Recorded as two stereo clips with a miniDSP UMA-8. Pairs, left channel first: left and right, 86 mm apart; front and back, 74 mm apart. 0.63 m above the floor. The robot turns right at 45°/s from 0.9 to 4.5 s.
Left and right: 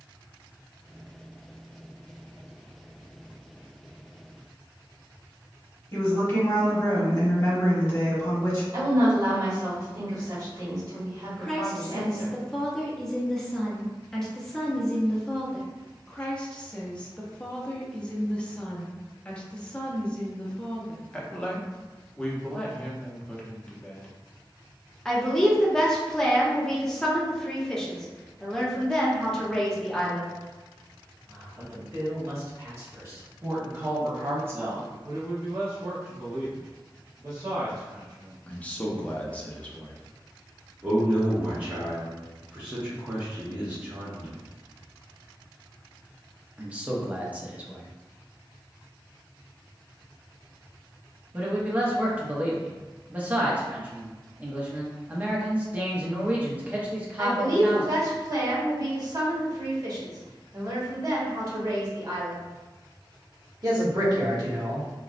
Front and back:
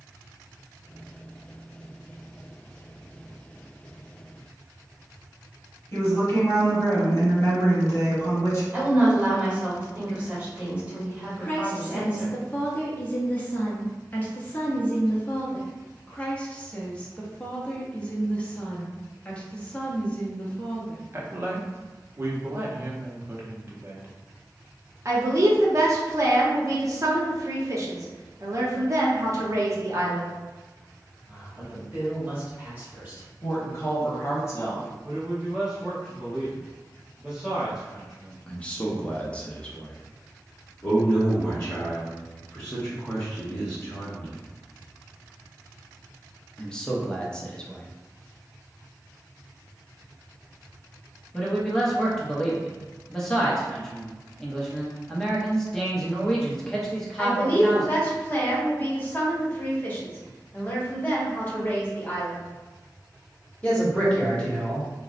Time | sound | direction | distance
5.9 | a woman speaking | 30° left | 1.1 m
8.7 | a woman speaking | 120° right | 1.6 m
11.4 | a woman speaking | 15° left | 0.5 m
16.1 | a woman speaking | 40° left | 0.6 m
21.1 | a woman speaking | 160° left | 0.6 m
25.1 | a woman speaking | 170° left | 0.7 m
31.3 | a man speaking | 130° right | 1.4 m
33.4 | a woman speaking | 35° right | 1.0 m
35.0 | a man speaking | 100° right | 0.8 m
38.5 | a man speaking | 45° left | 0.5 m
40.8 | a man speaking | 55° right | 1.0 m
46.6 | a man speaking | 50° right | 0.5 m
51.3 | a man speaking | 65° right | 0.5 m
57.2 | a woman speaking | 55° right | 1.1 m
63.6 | a man speaking | 70° right | 1.3 m